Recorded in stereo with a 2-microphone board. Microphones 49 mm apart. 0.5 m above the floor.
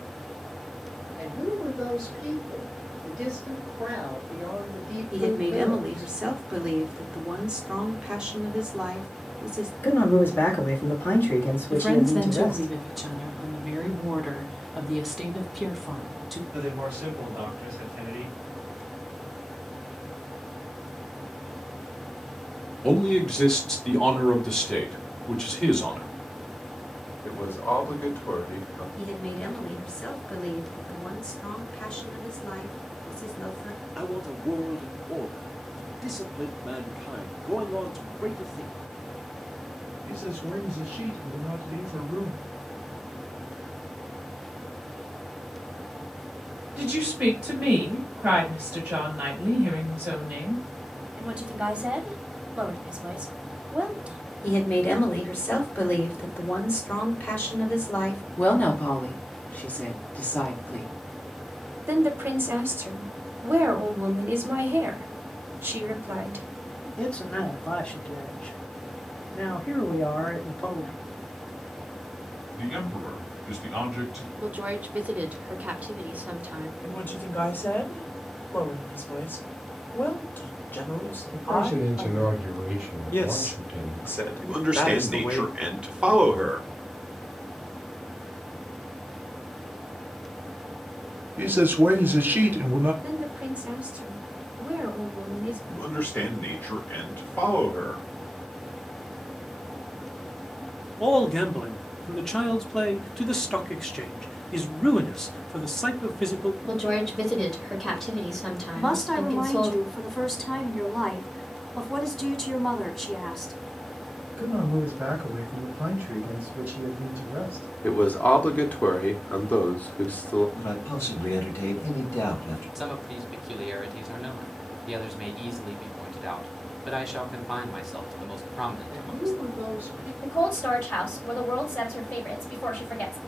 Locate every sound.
1.2 s a woman speaking: centre (ahead or behind), 1.6 m
5.1 s a woman speaking: 15° right (ahead or behind), 1.0 m
9.8 s a man speaking: 50° left (ahead or behind), 1.5 m
11.7 s a woman speaking: centre (ahead or behind), 1.2 m
16.5 s a man speaking: 35° right (ahead or behind), 2.5 m
22.8 s a man speaking: 10° left (ahead or behind), 1.7 m
27.2 s a man speaking: 55° left (ahead or behind), 1.6 m
29.0 s a woman speaking: 25° left (ahead or behind), 2 m
34.0 s a man speaking: centre (ahead or behind), 0.7 m
40.0 s a man speaking: 10° right (ahead or behind), 2.5 m
46.8 s a woman speaking: 25° right (ahead or behind), 3 m
51.2 s a woman speaking: 20° right (ahead or behind), 0.8 m
54.4 s a woman speaking: 40° left (ahead or behind), 2 m
58.4 s a woman speaking: 30° left (ahead or behind), 1.2 m
61.9 s a woman speaking: 45° right (ahead or behind), 1.0 m
67.0 s a man speaking: 20° left (ahead or behind), 0.8 m
72.5 s a man speaking: 10° right (ahead or behind), 3 m
74.4 s a woman speaking: 30° right (ahead or behind), 0.7 m
76.8 s a woman speaking: 45° left (ahead or behind), 1.5 m
81.3 s a man speaking: 10° right (ahead or behind), 3 m
83.1 s a man speaking: 50° left (ahead or behind), 1.1 m
84.4 s a man speaking: 20° right (ahead or behind), 0.9 m
91.4 s a man speaking: 40° right (ahead or behind), 0.8 m
93.0 s a woman speaking: 25° right (ahead or behind), 1.3 m
95.7 s a man speaking: 35° left (ahead or behind), 1.2 m
101.0 s a man speaking: 10° left (ahead or behind), 0.7 m
106.6 s a woman speaking: 5° left (ahead or behind), 1.7 m
108.8 s a woman speaking: 10° left (ahead or behind), 1.3 m
114.4 s a man speaking: 30° right (ahead or behind), 3 m
117.8 s a man speaking: 35° left (ahead or behind), 0.9 m
120.5 s a man speaking: 70° left (ahead or behind), 2 m
122.8 s a man speaking: centre (ahead or behind), 1.0 m
128.9 s a woman speaking: 35° right (ahead or behind), 2.5 m
130.2 s a woman speaking: 45° left (ahead or behind), 2 m